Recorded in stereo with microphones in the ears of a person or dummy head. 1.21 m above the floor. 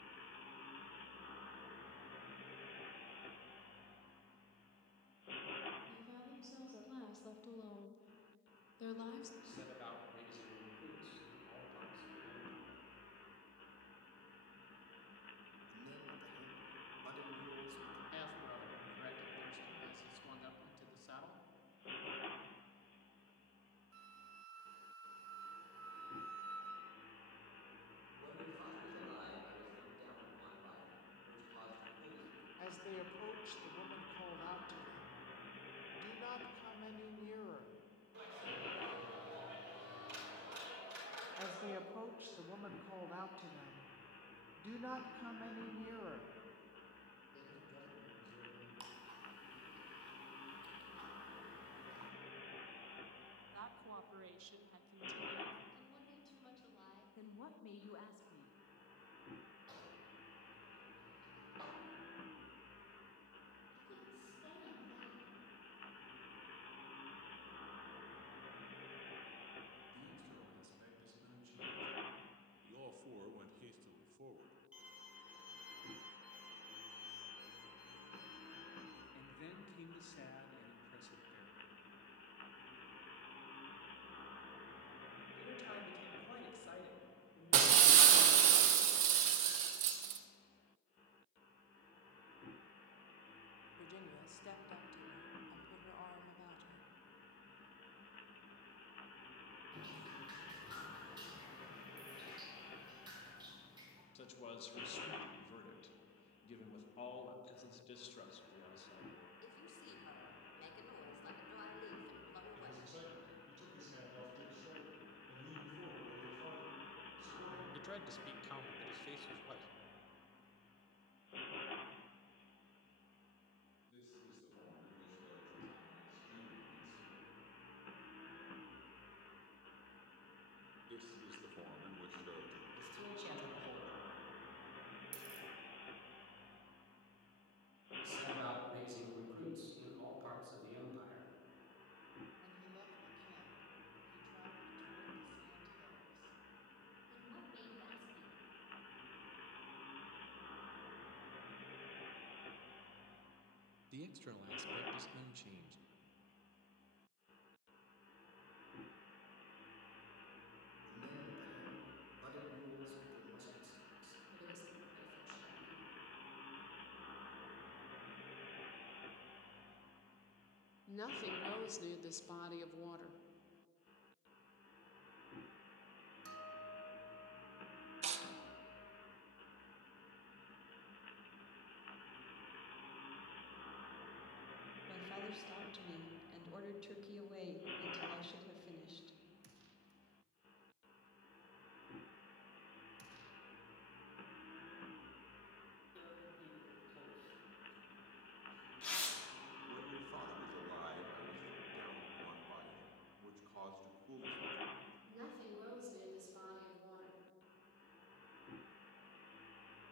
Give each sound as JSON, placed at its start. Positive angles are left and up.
{"t": 5.9, "sound": "a woman speaking", "side_deg": -15, "distance_m": 1.9}
{"t": 9.4, "sound": "a man speaking", "side_deg": 15, "distance_m": 3.0}
{"t": 15.7, "sound": "a man speaking", "side_deg": -85, "distance_m": 1.2}
{"t": 18.1, "sound": "a man speaking", "side_deg": 80, "distance_m": 1.5}
{"t": 23.9, "sound": "a flute", "side_deg": -70, "distance_m": 1.2}
{"t": 28.2, "sound": "a man speaking", "side_deg": -60, "distance_m": 5.0}
{"t": 32.6, "sound": "a woman speaking", "side_deg": 35, "distance_m": 0.9}
{"t": 38.1, "sound": "a clap", "side_deg": -55, "distance_m": 4.0}
{"t": 41.4, "sound": "a woman speaking", "side_deg": -15, "distance_m": 0.6}
{"t": 47.3, "sound": "a man speaking", "side_deg": 40, "distance_m": 3.5}
{"t": 48.8, "sound": "ticking", "side_deg": -25, "distance_m": 1.6}
{"t": 53.5, "sound": "a woman speaking", "side_deg": -85, "distance_m": 0.6}
{"t": 55.7, "sound": "a woman speaking", "side_deg": 10, "distance_m": 2.5}
{"t": 57.1, "sound": "a woman speaking", "side_deg": 75, "distance_m": 0.7}
{"t": 59.7, "sound": "a drawer", "side_deg": -15, "distance_m": 2.5}
{"t": 63.7, "sound": "a woman speaking", "side_deg": 45, "distance_m": 3.0}
{"t": 69.9, "sound": "a man speaking", "side_deg": -70, "distance_m": 2.5}
{"t": 72.6, "sound": "a man speaking", "side_deg": -30, "distance_m": 0.6}
{"t": 74.7, "sound": "a violin", "side_deg": 0, "distance_m": 2.0}
{"t": 79.1, "sound": "a man speaking", "side_deg": 50, "distance_m": 0.9}
{"t": 85.4, "sound": "a woman speaking", "side_deg": 75, "distance_m": 2.0}
{"t": 87.5, "sound": "breaking glass", "side_deg": -45, "distance_m": 0.9}
{"t": 93.8, "sound": "a woman speaking", "side_deg": 60, "distance_m": 0.9}
{"t": 99.7, "sound": "dripping", "side_deg": -20, "distance_m": 2.5}
{"t": 104.2, "sound": "a man speaking", "side_deg": 45, "distance_m": 1.6}
{"t": 109.4, "sound": "a woman speaking", "side_deg": 70, "distance_m": 1.6}
{"t": 112.5, "sound": "a man speaking", "side_deg": -35, "distance_m": 3.5}
{"t": 117.7, "sound": "a man speaking", "side_deg": 10, "distance_m": 0.8}
{"t": 123.9, "sound": "a man speaking", "side_deg": 50, "distance_m": 5.0}
{"t": 130.8, "sound": "a man speaking", "side_deg": -35, "distance_m": 1.0}
{"t": 132.7, "sound": "a man speaking", "side_deg": -60, "distance_m": 2.5}
{"t": 135.1, "sound": "a dropped coin", "side_deg": -65, "distance_m": 1.3}
{"t": 138.0, "sound": "a man speaking", "side_deg": -85, "distance_m": 3.0}
{"t": 142.4, "sound": "a woman speaking", "side_deg": -20, "distance_m": 2.5}
{"t": 147.1, "sound": "a woman speaking", "side_deg": 10, "distance_m": 3.5}
{"t": 153.9, "sound": "a man speaking", "side_deg": -45, "distance_m": 0.6}
{"t": 160.9, "sound": "a man speaking", "side_deg": -85, "distance_m": 3.0}
{"t": 164.3, "sound": "a woman speaking", "side_deg": -90, "distance_m": 3.0}
{"t": 170.9, "sound": "a woman speaking", "side_deg": 25, "distance_m": 0.6}
{"t": 176.2, "sound": "a guitar", "side_deg": -90, "distance_m": 1.5}
{"t": 178.0, "sound": "tearing paper", "side_deg": -30, "distance_m": 0.7}
{"t": 184.9, "sound": "a woman speaking", "side_deg": 5, "distance_m": 1.4}
{"t": 189.4, "sound": "a gunshot", "side_deg": -70, "distance_m": 0.8}
{"t": 195.9, "sound": "tearing paper", "side_deg": 15, "distance_m": 2.0}
{"t": 199.7, "sound": "a man speaking", "side_deg": -80, "distance_m": 0.9}
{"t": 205.1, "sound": "a woman speaking", "side_deg": -80, "distance_m": 2.5}